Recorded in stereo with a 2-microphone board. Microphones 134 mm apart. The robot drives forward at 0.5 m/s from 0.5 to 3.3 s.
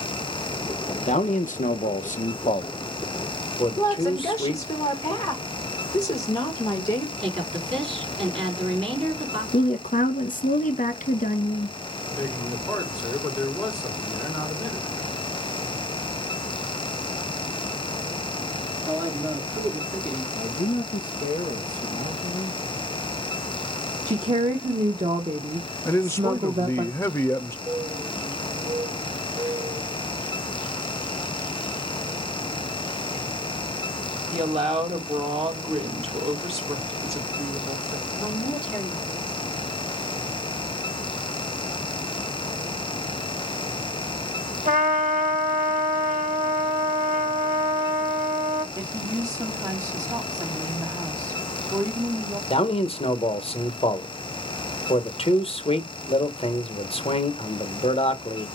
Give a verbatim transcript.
Downy and Snowball soon followed. Lots of gushes fill our path. This is not my day. Take up the fish and add the remainder of the box. Julia Cloud went slowly back to the dining room. Begging your pardon, sir, but there was something there not a minute ago. Well, I do not approve of thinking. I do not despair of surmounting. She carried her new doll baby. And in spite of the heavy atmosphere. He allowed a broad grin to overspread his agreeable face. My military orders. If you use sometimes to stop somebody in the house, or even when you walk. Downy and Snowball soon followed, for the two sweet little things would swing on the burdock leaf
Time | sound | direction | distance
1.1 | a man speaking | 60° left (ahead or behind) | 0.8 m
3.8 | a woman speaking | 25° left (ahead or behind) | 2.5 m
7.2 | a woman speaking | 40° right (ahead or behind) | 3.5 m
9.5 | a woman speaking | 75° left (ahead or behind) | 0.9 m
12.2 | a man speaking | 5° right (ahead or behind) | 4 m
18.9 | a man speaking | 20° right (ahead or behind) | 2.5 m
20.3 | a man speaking | 80° left | 1.9 m
24.1 | a woman speaking | 40° right (ahead or behind) | 1.0 m
25.9 | a man speaking | 20° left (ahead or behind) | 0.5 m
27.7 | a bird | 20° right (ahead or behind) | 2.5 m
34.3 | a woman speaking | 45° right (ahead or behind) | 2 m
38.2 | a woman speaking | 10° left (ahead or behind) | 3.5 m
44.6 | a trumpet | 75° right (ahead or behind) | 1.3 m
48.8 | a woman speaking | 25° right (ahead or behind) | 2.5 m
52.5 | a man speaking | 45° left (ahead or behind) | 1.0 m